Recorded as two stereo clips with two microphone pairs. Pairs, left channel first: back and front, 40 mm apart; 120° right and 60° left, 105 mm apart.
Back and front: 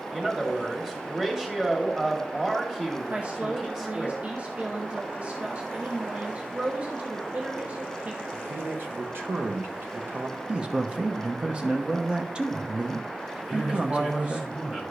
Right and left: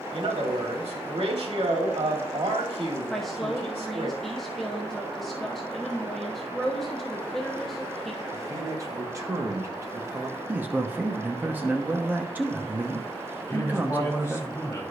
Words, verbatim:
In other words, ratio of R cubed by slow degrees, these feelings of disgust and annoyance rose into the bitterness of hatred. Felix returned to the column. He is well favored in person and well liked too, I believe. He comes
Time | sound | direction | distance
0.1 | a man speaking | 80° left | 1.9 m
3.1 | a woman speaking | 30° right | 0.9 m
8.3 | a man speaking | 5° left | 1.1 m
10.5 | a man speaking | 10° left | 0.7 m
13.5 | a man speaking | 50° right | 2.5 m